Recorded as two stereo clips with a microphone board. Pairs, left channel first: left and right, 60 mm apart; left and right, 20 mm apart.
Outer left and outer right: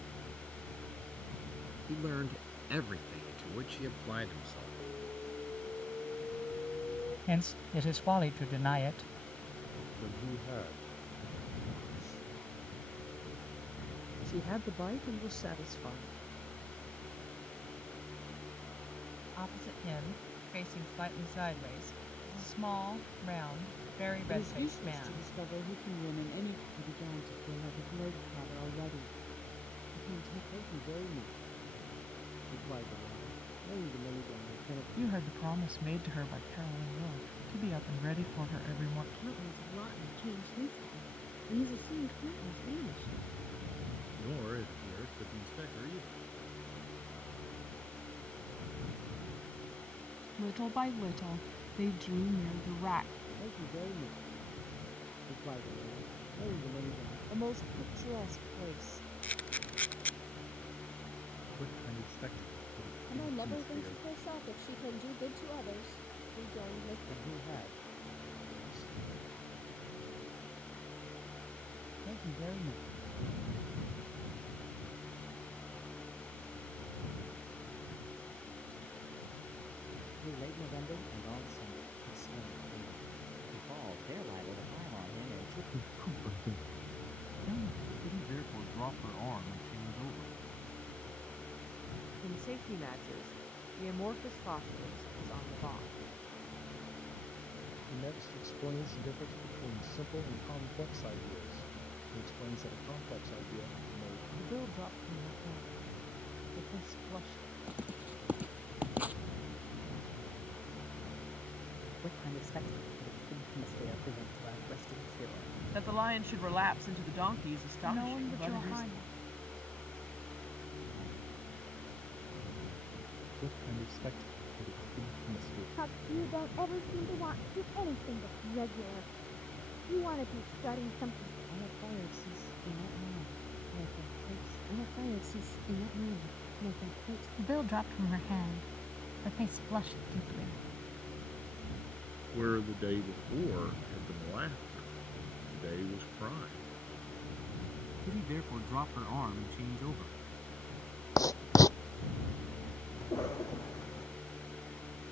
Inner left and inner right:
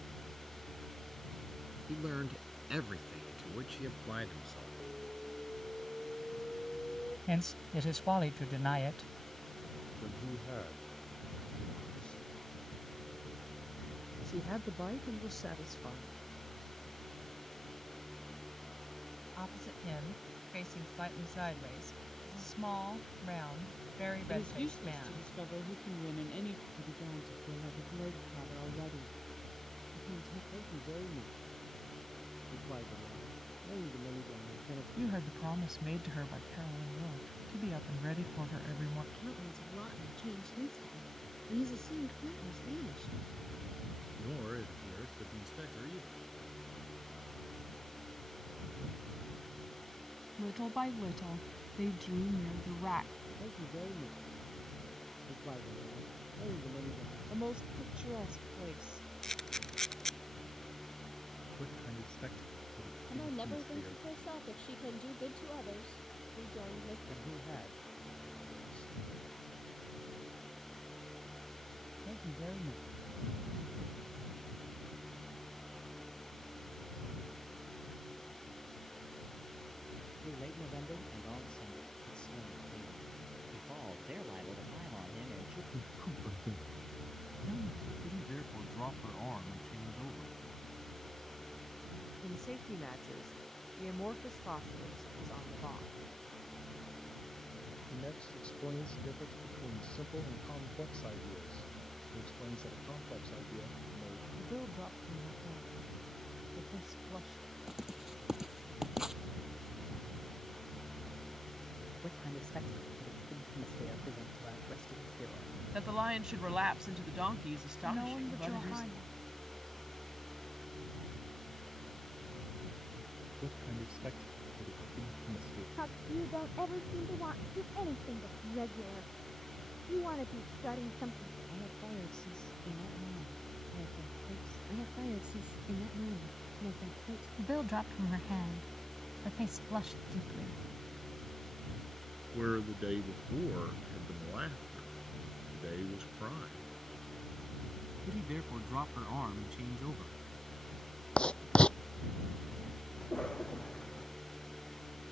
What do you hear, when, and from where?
1.9 s a man speaking: 45° right (ahead or behind); by 4.7 s 15° left (ahead or behind)
4.8 s an alarm: 20° left (ahead or behind)
7.3 s a man speaking: 20° left (ahead or behind)
10.0 s a man speaking: 60° left (ahead or behind)
14.2 s a woman speaking: 10° left (ahead or behind)
19.4 s a woman speaking: 20° left (ahead or behind)
24.3 s a woman speaking: 70° left (ahead or behind)
26.8 s a woman speaking: 5° right (ahead or behind)
30.5 s a man speaking: 50° left (ahead or behind)
35.0 s a woman speaking: 25° right (ahead or behind)
39.1 s a woman speaking: 30° left (ahead or behind)
44.2 s a man speaking: 25° right (ahead or behind)
50.4 s a woman speaking: 5° left (ahead or behind)
53.4 s a man speaking: 25° left (ahead or behind)
57.3 s a woman speaking: 55° right (ahead or behind)
59.2 s a camera shutter: 30° left (ahead or behind)
61.6 s a man speaking: 45° left (ahead or behind)
63.1 s a woman speaking: 65° left (ahead or behind)
67.1 s a man speaking: 80° left
72.0 s a man speaking: 5° right (ahead or behind)
80.2 s a man speaking: 55° left (ahead or behind)
83.4 s a man speaking: 65° right (ahead or behind)
85.7 s a man speaking: 25° right (ahead or behind)
88.0 s a man speaking: 40° left (ahead or behind)
92.2 s a woman speaking: 20° left (ahead or behind)
97.9 s a man speaking: 60° left (ahead or behind)
104.4 s a woman speaking: 15° right (ahead or behind)
107.7 s writing: 25° right (ahead or behind)
112.0 s a man speaking: 45° left (ahead or behind)
115.7 s a woman speaking: 40° right (ahead or behind)
117.8 s a woman speaking: 25° right (ahead or behind)
123.4 s a man speaking: 70° right (ahead or behind)
125.8 s a woman speaking: 45° left (ahead or behind)
131.5 s a woman speaking: 40° left (ahead or behind)
134.7 s a woman speaking: 70° right (ahead or behind)
137.4 s a woman speaking: 25° right (ahead or behind)
142.3 s a man speaking: 35° right (ahead or behind)
148.1 s a man speaking: 40° right (ahead or behind)
151.2 s writing: 75° left (ahead or behind)
153.0 s a cough: 80° left